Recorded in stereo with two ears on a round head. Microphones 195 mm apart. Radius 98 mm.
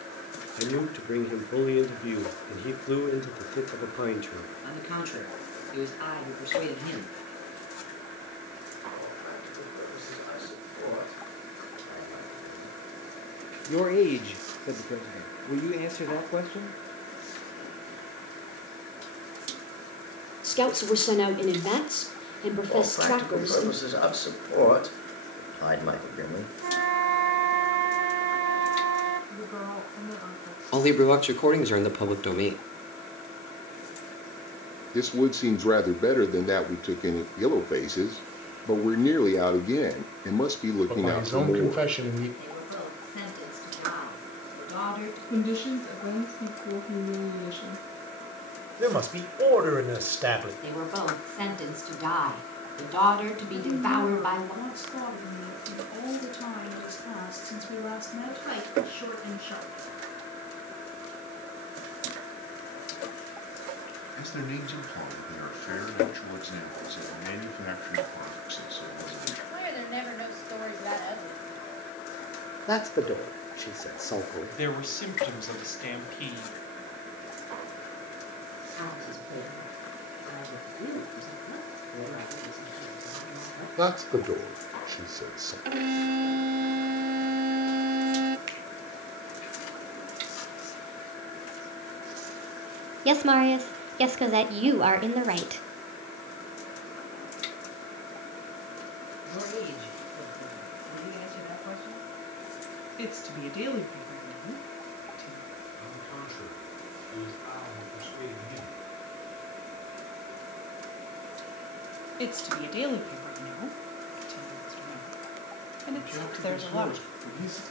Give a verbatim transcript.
I knew to bring him fully into view, and he flew into the thick of a pine tree. On the contrary, it was I who persuaded him. Your age, said the president. Will you answer that question? Scouts were sent out in advance and professed trackers. For purposes of support, replied Michael grimly. All LibriVox recordings are in the public domain. This wood seems rather better than that we took in Yellow Faces, but we're nearly out again and must be looking out for more. By his own confession in the... They were both sentenced to die. The daughter to conditions of unspeakable humiliation. There must be order in an establishment. They were both sentenced to die. The daughter to be devoured by God's thought of me and all the time that has passed since we last met. Tight, short, and sharp. As their names imply, they are fair natural examples of manufactured products of civilization. Why are there never no stories that ugly? That's the door, she said sulkily. There were symptoms of a stampede. That's the door, she said sulkily. Yes, Marius. Yes, Cosette, you are in the right. Your age. Will you answer that question? It's to be a daily program, isn't it? On the contrary, it was I who persuaded him. It's to be a daily paper, you know, continued Mister Miller. And it's there's a lot of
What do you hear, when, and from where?
0.6 s a man speaking: 50° left (ahead or behind), 1.3 m
4.6 s a man speaking: 40° left (ahead or behind), 4.5 m
8.9 s a man speaking: 80° left, 6 m
13.7 s a man speaking: 35° left (ahead or behind), 0.9 m
20.4 s a woman speaking: 25° left (ahead or behind), 1.5 m
22.7 s a man speaking: 55° left (ahead or behind), 2.5 m
26.6 s a flute: 55° right (ahead or behind), 1.0 m
29.3 s a woman speaking: 5° left (ahead or behind), 1.8 m
30.7 s a man speaking: 30° left (ahead or behind), 1.4 m
34.9 s a man speaking: 15° left (ahead or behind), 0.8 m
40.9 s a man speaking: 5° right (ahead or behind), 1.9 m
42.4 s a woman speaking: 70° left (ahead or behind), 6.5 m
45.3 s a woman speaking: 55° left (ahead or behind), 5.5 m
48.8 s a man speaking: 10° right (ahead or behind), 2 m
50.6 s a woman speaking: 5° left (ahead or behind), 4.5 m
53.5 s a woman speaking: 25° left (ahead or behind), 4.5 m
58.3 s a woman speaking: 40° left (ahead or behind), 5 m
64.2 s a man speaking: 50° left (ahead or behind), 2.5 m
69.5 s a woman speaking: 15° left (ahead or behind), 3 m
72.7 s a man speaking: 15° left (ahead or behind), 1.1 m
74.6 s a man speaking: 40° left (ahead or behind), 2 m
78.8 s a woman speaking: 60° left (ahead or behind), 4 m
83.8 s a man speaking: 20° right (ahead or behind), 1.1 m
85.7 s a violin: 40° right (ahead or behind), 0.5 m
88.5 s a finger snap: 20° right (ahead or behind), 2.5 m
93.0 s a woman speaking: 30° right (ahead or behind), 0.9 m
99.3 s a man speaking: 55° left (ahead or behind), 3.5 m
103.0 s a woman speaking: 80° left, 4 m
105.8 s a man speaking: 25° left (ahead or behind), 8.5 m
112.2 s a woman speaking: 25° left (ahead or behind), 2 m
115.9 s a man speaking: 80° left, 5.5 m